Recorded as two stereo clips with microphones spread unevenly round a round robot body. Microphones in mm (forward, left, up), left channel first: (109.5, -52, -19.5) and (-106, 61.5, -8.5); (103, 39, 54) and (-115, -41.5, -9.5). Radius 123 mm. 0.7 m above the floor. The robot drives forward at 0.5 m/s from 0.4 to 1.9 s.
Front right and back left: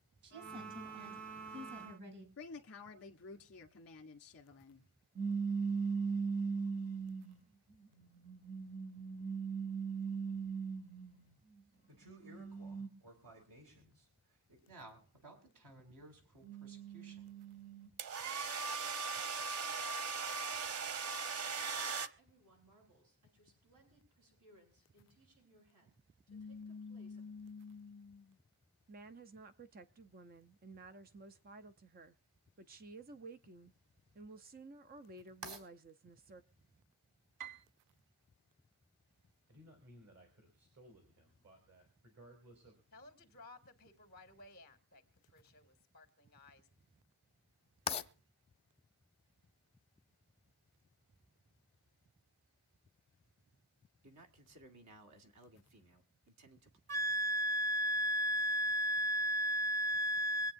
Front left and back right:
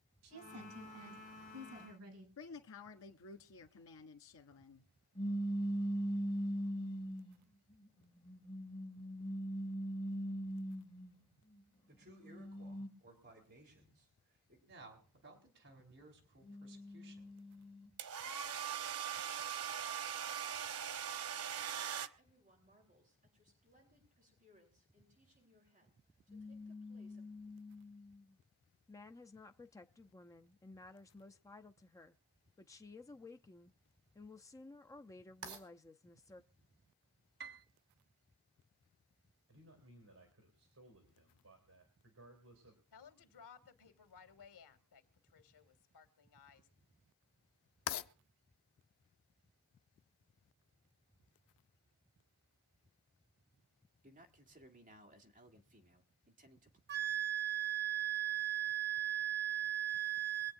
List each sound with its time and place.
0.2 s a woman speaking: 160° right, 5 m; by 2.3 s 165° right, 5.5 m
2.4 s a woman speaking: straight ahead, 1.7 m
5.2 s a pop: 95° left, 2.5 m
11.9 s a man speaking: 160° left, 4 m
14.7 s a man speaking: 165° left, 5 m
16.4 s a pop: 90° left, 1.3 m
18.0 s a hair dryer: 165° left, 0.9 m
22.2 s a woman speaking: 145° left, 9 m
26.3 s a pop: 70° right, 0.5 m
28.9 s a woman speaking: 110° left, 0.7 m
35.4 s writing: 175° left, 4 m
37.4 s a piano: 165° left, 1.1 m
39.5 s a man speaking: straight behind, 4 m
42.9 s a woman speaking: 25° left, 2 m
47.9 s writing: 40° left, 0.9 m
54.0 s a man speaking: 160° left, 2 m
56.9 s a flute: 150° right, 1.1 m